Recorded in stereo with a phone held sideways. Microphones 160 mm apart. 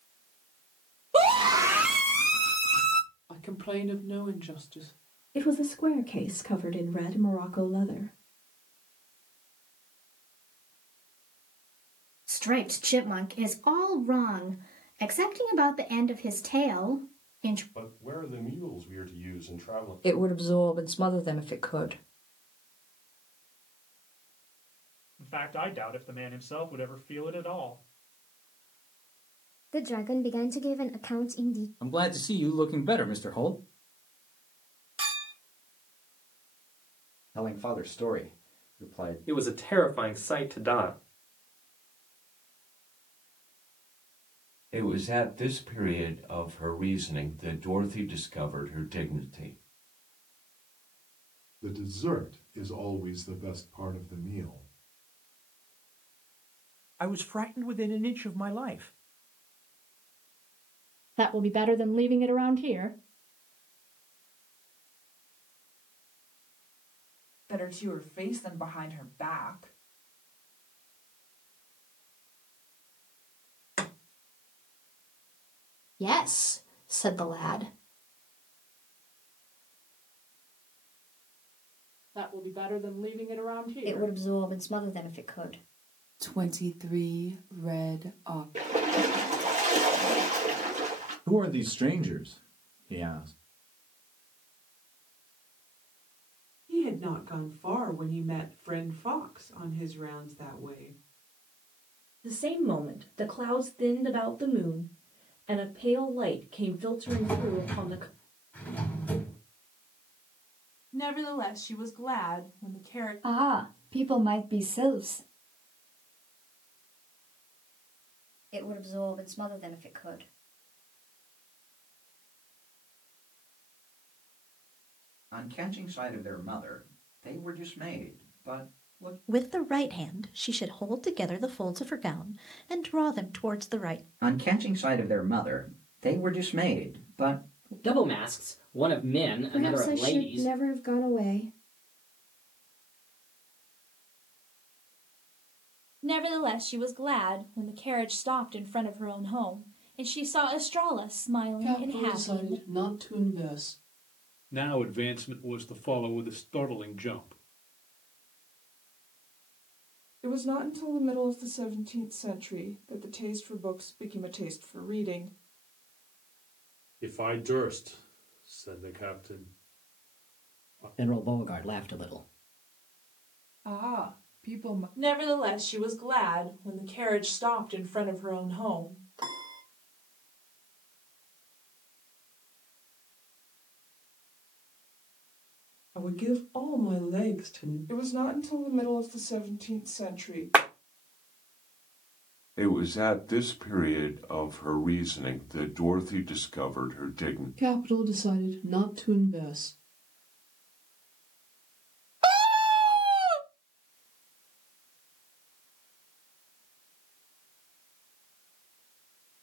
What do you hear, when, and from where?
1.1 s a scream: 40° right (ahead or behind), 1.2 m; by 3.0 s 50° left (ahead or behind), 1.2 m
3.3 s a woman speaking: 35° left (ahead or behind), 1.3 m
5.3 s a woman speaking: 55° left (ahead or behind), 1.3 m
12.3 s a woman speaking: 65° right (ahead or behind), 1.0 m
17.8 s a man speaking: 55° left (ahead or behind), 2 m
20.0 s a woman speaking: 30° left (ahead or behind), 0.8 m
25.2 s a man speaking: 40° left (ahead or behind), 1.4 m
29.7 s a woman speaking: 15° left (ahead or behind), 0.7 m
31.8 s a man speaking: 25° left (ahead or behind), 0.8 m
35.0 s a clink: 35° right (ahead or behind), 1.5 m
37.4 s a man speaking: 25° left (ahead or behind), 1.1 m
39.3 s a man speaking: 10° left (ahead or behind), 1.3 m
44.7 s a man speaking: 55° right (ahead or behind), 2 m
51.6 s a man speaking: 30° right (ahead or behind), 2.5 m
57.0 s a man speaking: 10° right (ahead or behind), 0.6 m
61.2 s a woman speaking: 50° right (ahead or behind), 0.6 m
67.5 s a woman speaking: 50° left (ahead or behind), 2.0 m
73.8 s chopping: 60° left (ahead or behind), 2 m
76.0 s a woman speaking: 25° left (ahead or behind), 1.1 m
82.2 s a woman speaking: 30° right (ahead or behind), 1.6 m
83.8 s a woman speaking: 45° left (ahead or behind), 0.8 m
86.2 s a woman speaking: 25° right (ahead or behind), 0.7 m
88.5 s a splash: 50° right (ahead or behind), 1.8 m
91.3 s a man speaking: 35° right (ahead or behind), 0.9 m
96.7 s a woman speaking: 45° right (ahead or behind), 2.5 m
102.2 s a woman speaking: 50° right (ahead or behind), 1.4 m
107.1 s a drawer: 10° left (ahead or behind), 1.5 m
110.9 s a woman speaking: 20° left (ahead or behind), 1.3 m
113.2 s a woman speaking: 35° right (ahead or behind), 1.2 m
118.5 s a woman speaking: 55° right (ahead or behind), 1.4 m
125.3 s a man speaking: 70° right (ahead or behind), 1.9 m
129.3 s a woman speaking: centre (ahead or behind), 0.6 m
134.2 s a man speaking: 65° right (ahead or behind), 1.0 m
137.8 s a man speaking: 50° left (ahead or behind), 1.6 m
139.5 s a woman speaking: 65° left (ahead or behind), 1.2 m
146.0 s a woman speaking: 35° right (ahead or behind), 0.7 m
151.6 s a woman speaking: 35° right (ahead or behind), 2.5 m
154.5 s a man speaking: 50° left (ahead or behind), 0.9 m
160.2 s a woman speaking: 35° right (ahead or behind), 1.1 m
167.0 s a man speaking: 70° right (ahead or behind), 1.8 m
171.0 s a man speaking: 50° left (ahead or behind), 0.7 m
173.7 s a woman speaking: 65° right (ahead or behind), 0.9 m
175.0 s a woman speaking: 30° right (ahead or behind), 2 m
179.2 s a piano: 30° right (ahead or behind), 0.9 m
185.9 s a woman speaking: 50° left (ahead or behind), 1.8 m
187.9 s a woman speaking: 45° left (ahead or behind), 1.8 m
190.5 s a clap: 10° right (ahead or behind), 1.4 m
192.6 s a man speaking: 25° left (ahead or behind), 1.0 m
197.6 s a woman speaking: 60° right (ahead or behind), 0.8 m
202.2 s a scream: 30° right (ahead or behind), 0.6 m